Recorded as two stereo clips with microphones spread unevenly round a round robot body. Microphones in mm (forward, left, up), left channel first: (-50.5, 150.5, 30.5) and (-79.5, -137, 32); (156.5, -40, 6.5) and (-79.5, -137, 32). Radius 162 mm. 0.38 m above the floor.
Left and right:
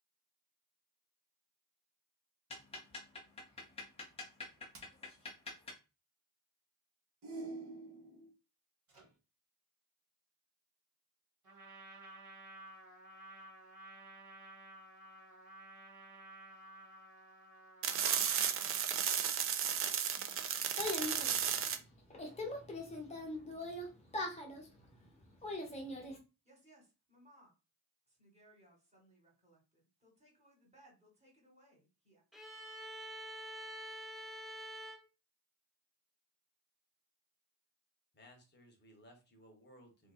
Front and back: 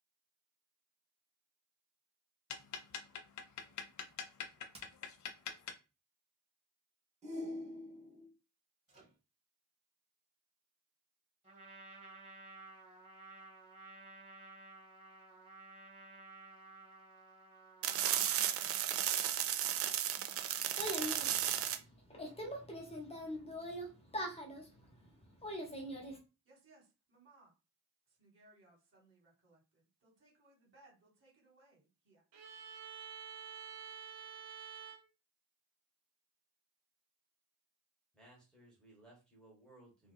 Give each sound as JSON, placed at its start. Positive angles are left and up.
{"t": 2.5, "sound": "ticking", "azimuth_deg": 10, "distance_m": 0.5}
{"t": 4.7, "sound": "hammering", "azimuth_deg": -90, "distance_m": 1.3}
{"t": 7.2, "sound": "a shout", "azimuth_deg": -95, "distance_m": 1.1}
{"t": 8.9, "sound": "a microwave", "azimuth_deg": -95, "distance_m": 2.5}
{"t": 11.4, "sound": "a trumpet", "azimuth_deg": -90, "distance_m": 3.0}
{"t": 17.8, "sound": "frying", "azimuth_deg": -130, "distance_m": 0.5}
{"t": 20.8, "sound": "a child speaking", "azimuth_deg": 40, "distance_m": 0.9}
{"t": 26.4, "sound": "a woman speaking", "azimuth_deg": -150, "distance_m": 1.8}
{"t": 32.3, "sound": "a violin", "azimuth_deg": 175, "distance_m": 0.7}
{"t": 38.1, "sound": "a man speaking", "azimuth_deg": 100, "distance_m": 0.9}